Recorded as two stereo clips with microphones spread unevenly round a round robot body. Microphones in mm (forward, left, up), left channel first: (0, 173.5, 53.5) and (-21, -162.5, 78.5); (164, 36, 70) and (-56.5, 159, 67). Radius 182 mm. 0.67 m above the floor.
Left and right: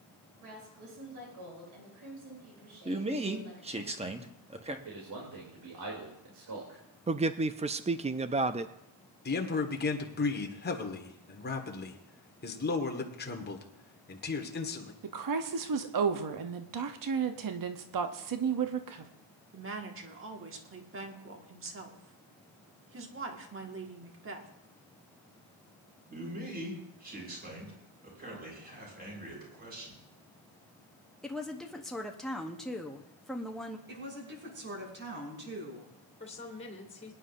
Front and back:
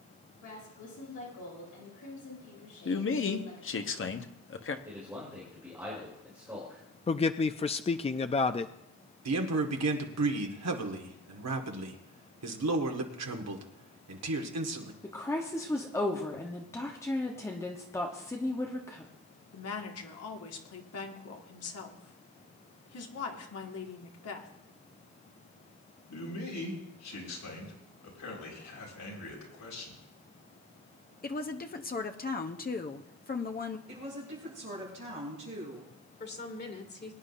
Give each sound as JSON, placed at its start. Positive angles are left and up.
{"t": 0.4, "sound": "a woman speaking", "azimuth_deg": -70, "distance_m": 9.0}
{"t": 2.9, "sound": "a man speaking", "azimuth_deg": -20, "distance_m": 1.2}
{"t": 4.8, "sound": "a man speaking", "azimuth_deg": -125, "distance_m": 3.0}
{"t": 7.1, "sound": "a man speaking", "azimuth_deg": -40, "distance_m": 0.5}
{"t": 9.2, "sound": "a man speaking", "azimuth_deg": 145, "distance_m": 1.8}
{"t": 15.0, "sound": "a woman speaking", "azimuth_deg": -110, "distance_m": 1.0}
{"t": 19.5, "sound": "a woman speaking", "azimuth_deg": -40, "distance_m": 1.9}
{"t": 26.1, "sound": "a man speaking", "azimuth_deg": -30, "distance_m": 4.5}
{"t": 31.2, "sound": "a woman speaking", "azimuth_deg": 5, "distance_m": 1.0}
{"t": 33.9, "sound": "a woman speaking", "azimuth_deg": -155, "distance_m": 6.5}
{"t": 36.2, "sound": "a woman speaking", "azimuth_deg": 15, "distance_m": 2.0}